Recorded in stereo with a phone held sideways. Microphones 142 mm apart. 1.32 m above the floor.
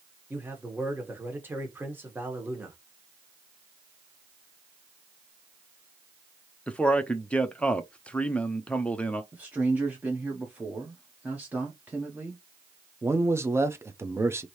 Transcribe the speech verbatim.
You have the word of the hereditary prince of Valleluna. Before I could get up, three men tumbled in. Have strangers been here before? Asked Doc timidly. One was left at the mercy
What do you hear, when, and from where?
0.3 s a man speaking: 15° right (ahead or behind), 1.1 m
6.7 s a man speaking: 10° left (ahead or behind), 0.5 m
9.3 s a man speaking: 10° right (ahead or behind), 0.8 m
13.0 s a man speaking: 20° right (ahead or behind), 0.6 m